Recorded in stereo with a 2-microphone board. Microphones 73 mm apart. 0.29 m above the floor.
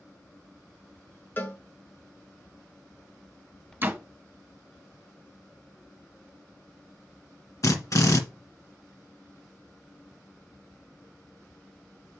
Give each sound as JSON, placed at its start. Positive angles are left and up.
{"t": 1.4, "sound": "a cowbell", "side_deg": 30, "distance_m": 1.3}
{"t": 3.8, "sound": "a door slam", "side_deg": -30, "distance_m": 1.7}
{"t": 7.6, "sound": "a drill", "side_deg": 55, "distance_m": 1.6}